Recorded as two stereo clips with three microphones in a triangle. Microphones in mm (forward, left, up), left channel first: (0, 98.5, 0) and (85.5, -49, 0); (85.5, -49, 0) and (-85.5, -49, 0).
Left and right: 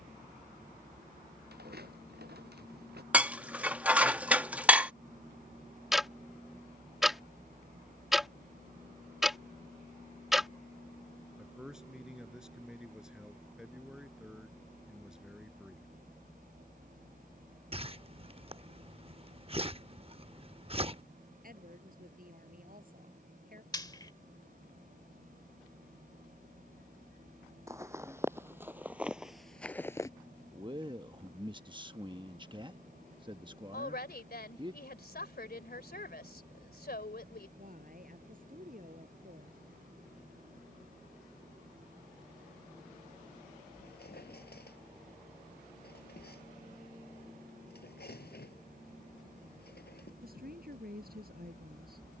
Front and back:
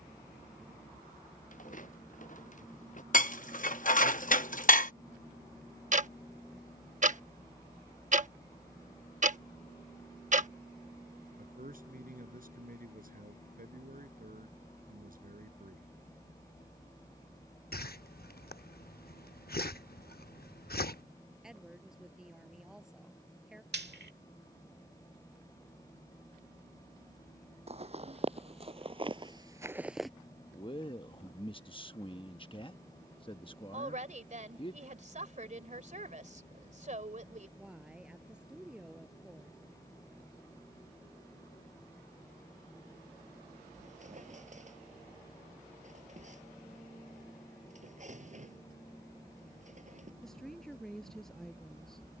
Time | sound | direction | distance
1.5 | footsteps | 40° right | ?
3.1 | dishes clattering | 20° left | ?
5.9 | ticking | 150° right | ?
11.4 | a man speaking | 145° right | ?
17.7 | a whoosh | 5° right | ?
21.4 | a woman speaking | 95° right | ?
23.7 | frying | 175° right | ?
27.7 | footsteps | 130° right | ?
30.5 | a man speaking | 25° right | ?
33.7 | a woman speaking | 140° left | ?
37.6 | a woman speaking | 95° right | ?
43.7 | a squeak | 135° left | ?
50.2 | a woman speaking | 90° right | ?